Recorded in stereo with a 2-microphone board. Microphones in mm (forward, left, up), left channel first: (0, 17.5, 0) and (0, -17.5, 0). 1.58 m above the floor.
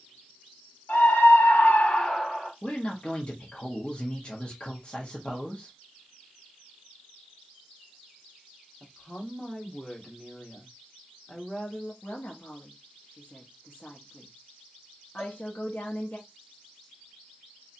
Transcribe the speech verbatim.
We're not going to pick holes in each other's coats, I suppose. Upon my word, Amelia, I rather... Lo well now, Polly, she said decidedly. I shall go down and get...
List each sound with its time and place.
0.9 s a scream: 75° left (ahead or behind), 1.0 m; by 2.5 s 5° right (ahead or behind), 0.8 m
2.6 s a man speaking: 30° left (ahead or behind), 0.7 m
8.8 s a woman speaking: 20° left (ahead or behind), 1.1 m
12.0 s a woman speaking: 50° left (ahead or behind), 0.7 m
15.2 s a cowbell: 30° right (ahead or behind), 1.8 m